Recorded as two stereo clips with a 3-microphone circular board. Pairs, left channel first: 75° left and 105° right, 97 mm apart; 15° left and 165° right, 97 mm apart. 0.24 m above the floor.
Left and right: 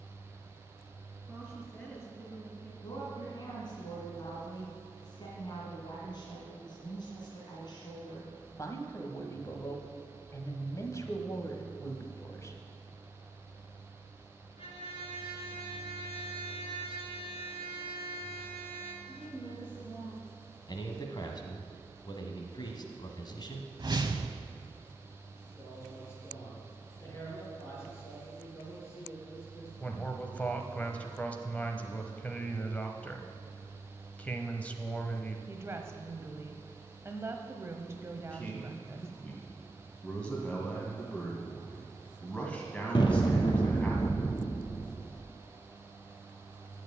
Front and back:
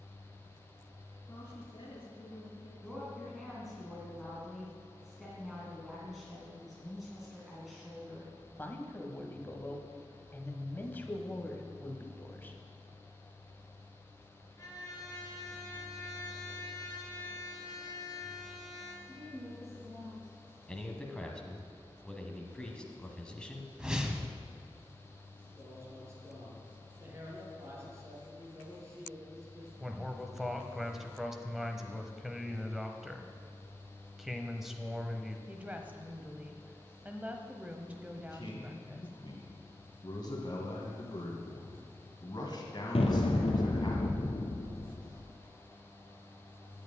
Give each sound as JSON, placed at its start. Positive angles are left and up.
{"t": 1.3, "sound": "a woman speaking", "azimuth_deg": -5, "distance_m": 2.0}
{"t": 2.8, "sound": "a woman speaking", "azimuth_deg": 105, "distance_m": 2.5}
{"t": 8.6, "sound": "a man speaking", "azimuth_deg": 65, "distance_m": 1.3}
{"t": 14.6, "sound": "a trumpet", "azimuth_deg": 75, "distance_m": 3.0}
{"t": 19.0, "sound": "a woman speaking", "azimuth_deg": 145, "distance_m": 5.0}
{"t": 20.7, "sound": "a man speaking", "azimuth_deg": 95, "distance_m": 1.4}
{"t": 23.8, "sound": "a whoosh", "azimuth_deg": -85, "distance_m": 0.9}
{"t": 25.4, "sound": "a man speaking", "azimuth_deg": 135, "distance_m": 4.5}
{"t": 29.8, "sound": "a man speaking", "azimuth_deg": 115, "distance_m": 1.0}
{"t": 35.5, "sound": "a woman speaking", "azimuth_deg": -110, "distance_m": 1.1}
{"t": 38.2, "sound": "a man speaking", "azimuth_deg": 5, "distance_m": 2.0}
{"t": 43.0, "sound": "an explosion", "azimuth_deg": 35, "distance_m": 1.4}